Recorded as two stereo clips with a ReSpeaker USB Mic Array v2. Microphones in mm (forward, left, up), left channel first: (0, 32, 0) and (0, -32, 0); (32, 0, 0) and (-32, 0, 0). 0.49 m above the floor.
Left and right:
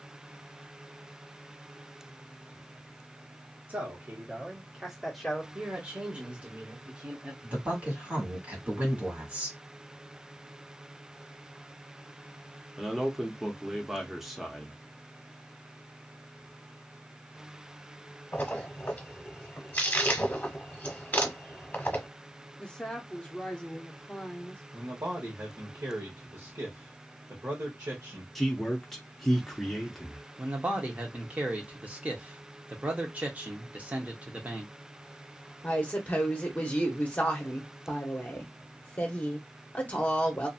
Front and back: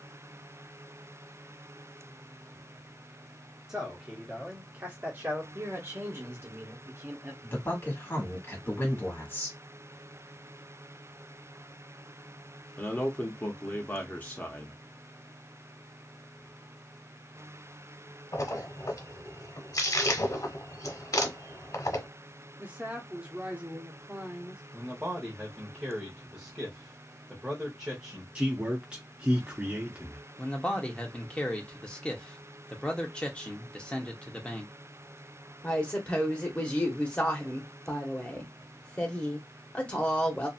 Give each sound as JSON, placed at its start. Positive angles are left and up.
{"t": 3.7, "sound": "a man speaking", "azimuth_deg": -100, "distance_m": 1.2}
{"t": 5.5, "sound": "a man speaking", "azimuth_deg": -150, "distance_m": 1.1}
{"t": 7.4, "sound": "a man speaking", "azimuth_deg": -35, "distance_m": 1.7}
{"t": 12.8, "sound": "a man speaking", "azimuth_deg": -10, "distance_m": 0.8}
{"t": 18.3, "sound": "a splash", "azimuth_deg": 25, "distance_m": 1.0}
{"t": 22.6, "sound": "a woman speaking", "azimuth_deg": 145, "distance_m": 0.7}
{"t": 24.7, "sound": "a man speaking", "azimuth_deg": -105, "distance_m": 1.2}
{"t": 28.4, "sound": "a man speaking", "azimuth_deg": 170, "distance_m": 0.7}
{"t": 30.4, "sound": "a man speaking", "azimuth_deg": -55, "distance_m": 0.9}
{"t": 35.6, "sound": "a woman speaking", "azimuth_deg": 55, "distance_m": 0.9}